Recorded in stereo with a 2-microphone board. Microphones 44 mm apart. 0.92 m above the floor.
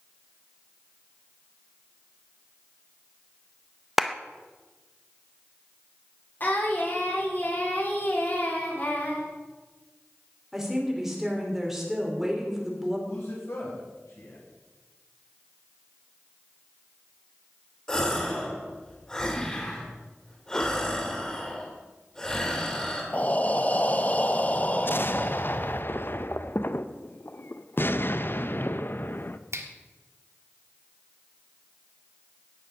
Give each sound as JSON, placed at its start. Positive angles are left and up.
{"t": 4.0, "sound": "a clap", "side_deg": -5, "distance_m": 0.6}
{"t": 6.4, "sound": "singing", "side_deg": 45, "distance_m": 3.5}
{"t": 10.5, "sound": "a woman speaking", "side_deg": -5, "distance_m": 3.5}
{"t": 13.1, "sound": "a man speaking", "side_deg": 80, "distance_m": 6.5}
{"t": 17.9, "sound": "a gasp", "side_deg": 15, "distance_m": 3.0}
{"t": 23.1, "sound": "breathing", "side_deg": 30, "distance_m": 0.8}
{"t": 24.8, "sound": "an explosion", "side_deg": 50, "distance_m": 0.5}
{"t": 29.5, "sound": "a finger snap", "side_deg": -85, "distance_m": 1.4}